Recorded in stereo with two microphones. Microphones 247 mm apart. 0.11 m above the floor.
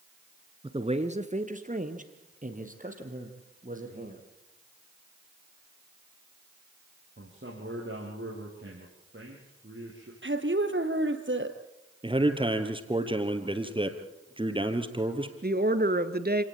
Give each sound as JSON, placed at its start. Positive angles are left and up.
{"t": 0.6, "sound": "a man speaking", "side_deg": -20, "distance_m": 1.4}
{"t": 7.2, "sound": "a man speaking", "side_deg": -50, "distance_m": 5.0}
{"t": 10.2, "sound": "a woman speaking", "side_deg": -55, "distance_m": 2.0}
{"t": 12.0, "sound": "a man speaking", "side_deg": -20, "distance_m": 2.5}
{"t": 15.4, "sound": "a woman speaking", "side_deg": -40, "distance_m": 1.4}